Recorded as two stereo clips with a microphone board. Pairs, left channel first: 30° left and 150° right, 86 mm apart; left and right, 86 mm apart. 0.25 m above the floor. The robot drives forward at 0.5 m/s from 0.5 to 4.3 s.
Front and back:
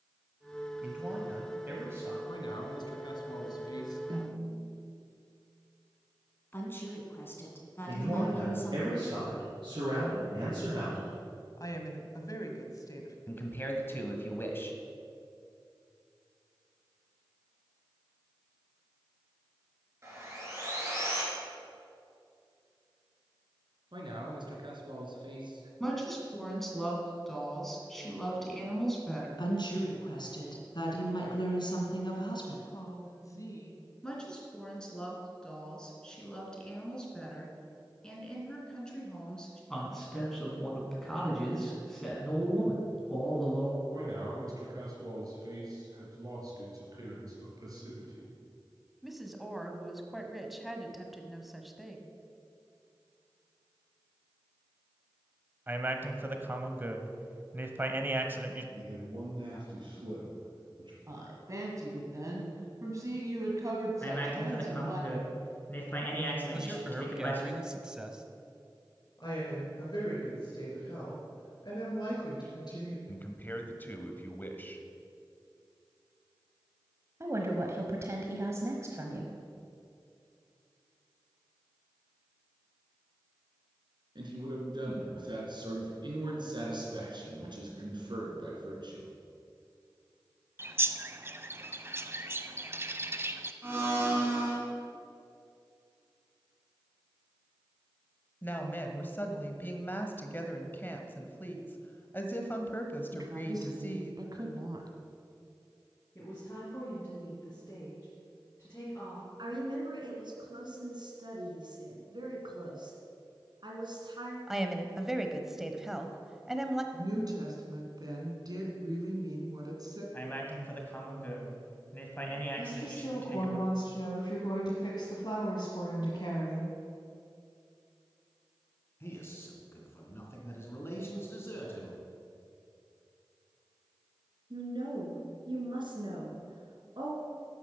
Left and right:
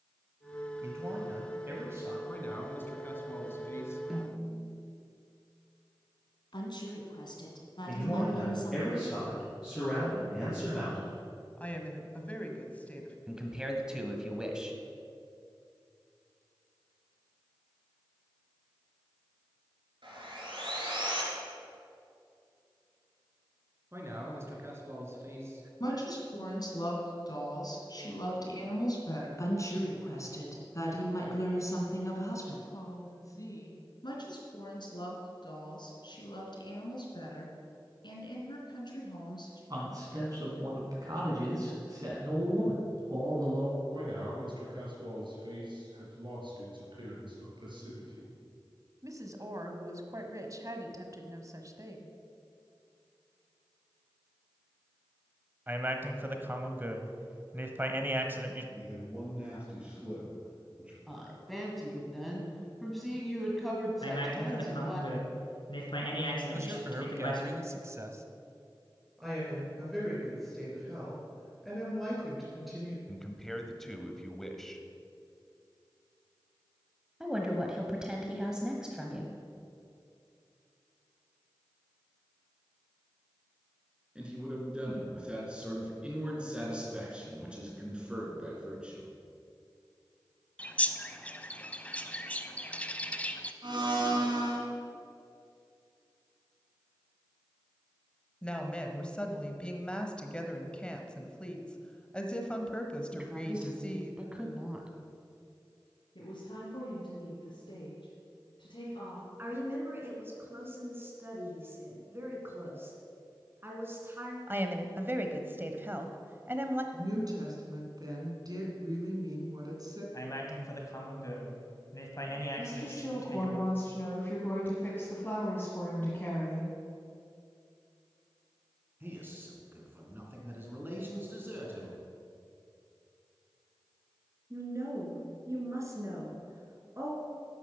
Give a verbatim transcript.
Entwickeln. É muito saco real mostrar as novas criação. Entwickeln. É muito saco, surrounded and surmounted. I am in a very good state of And compare the two if you wish. Sonhava mostrar as novas fez. Much as Florence loved dolls, she loved animals better. Unchi requested that he might learn something of housework. Oh, Z. Much as Florence loved dolls, she loved animals better, and in her country homes, On the steps of one of the cottages sat an old woman, all alone. Sonhava mostrar as novas fez had lost its appearance of passivity. Missus Orr, who was quite rich, had attempted no such thing. I am acting for the common good, and if by any accident you You get one nasty slip, which I fancied it then, from seeing you had covered I am such acting for the handsome common good, and if by any accident you should take a bite. Answering success. I am in a very good state of health and am likely to continue. And compare the two if you wish. I wonder what he'll pretend he has next from you. And he would have done it with that sort of inward satisfaction which is conferred by virtue. Now men were suddenly being massed together in camps and fleets, as if on purpose to breed disease. But could not. It was time for him to leave the stage, to take off. I remember it was close in the study, he said, very close. I was tired. I am in a very good state of health, and am like. The New Testament then did really mean what it said. I am acting for the common good, and if by any accident Mister you should take Silkworm wants to know if you're going to fix the flowers for him to carry. He is so good for nothing that his relations desert him. You know, you must know. Oh,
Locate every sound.
0.8 s a man speaking: 85° right, 1.6 m; by 2.2 s 125° right, 1.7 m
2.3 s a man speaking: 25° left, 2 m; by 4.0 s 40° left, 1.5 m
4.1 s a snare drum: 175° right, 4 m
6.5 s a woman speaking: 90° left, 2.5 m
7.9 s a man speaking: 175° left, 5 m
11.6 s a woman speaking: 25° left, 1.4 m
13.3 s a man speaking: 15° right, 1.5 m
20.0 s sawing: 95° right, 4 m
23.9 s a man speaking: 145° right, 2.5 m
25.8 s a woman speaking: 115° left, 2.5 m
29.4 s a woman speaking: 45° left, 2.5 m
32.6 s a woman speaking: 60° left, 2 m
34.0 s a woman speaking: 110° left, 3 m
39.7 s a man speaking: 55° right, 2.5 m
43.9 s a man speaking: 110° right, 4.5 m
49.0 s a woman speaking: 60° right, 1.3 m
55.7 s a man speaking: 120° right, 1.0 m
58.7 s a man speaking: 165° right, 5 m
61.1 s a woman speaking: straight behind, 2 m
64.0 s a man speaking: 95° left, 3 m
66.5 s a man speaking: 75° right, 1.1 m
69.2 s a woman speaking: straight ahead, 3.5 m
73.1 s a man speaking: 10° left, 1.0 m
77.2 s a woman speaking: 165° right, 1.1 m
84.2 s a man speaking: 165° right, 3.5 m
90.6 s a bird: 160° left, 0.7 m
93.6 s a blender: 90° right, 2 m
98.4 s a woman speaking: 30° left, 1.2 m
103.1 s a woman speaking: 165° right, 1.6 m
106.2 s a woman speaking: 90° left, 3.5 m
109.4 s a woman speaking: 150° right, 2.5 m
114.5 s a woman speaking: 70° right, 1.0 m
116.9 s a woman speaking: 120° right, 2.5 m
120.1 s a man speaking: 85° left, 2 m
122.6 s a woman speaking: 30° left, 1.8 m
129.0 s a man speaking: 25° right, 3 m
134.5 s a woman speaking: 140° right, 2.5 m